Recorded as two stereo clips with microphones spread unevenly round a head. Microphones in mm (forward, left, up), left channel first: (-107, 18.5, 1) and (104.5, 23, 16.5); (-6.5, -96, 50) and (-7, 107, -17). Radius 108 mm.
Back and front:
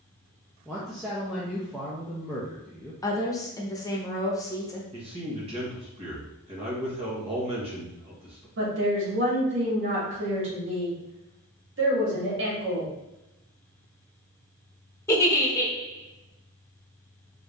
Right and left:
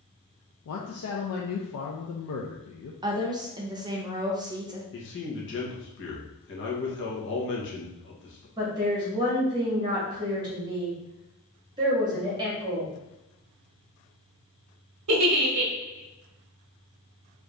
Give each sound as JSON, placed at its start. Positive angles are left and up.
{"t": 0.7, "sound": "a man speaking", "azimuth_deg": -90, "distance_m": 0.6}
{"t": 3.0, "sound": "a woman speaking", "azimuth_deg": 120, "distance_m": 0.8}
{"t": 4.9, "sound": "a man speaking", "azimuth_deg": -60, "distance_m": 1.1}
{"t": 8.6, "sound": "a woman speaking", "azimuth_deg": 25, "distance_m": 1.9}
{"t": 15.1, "sound": "a giggle", "azimuth_deg": 105, "distance_m": 0.9}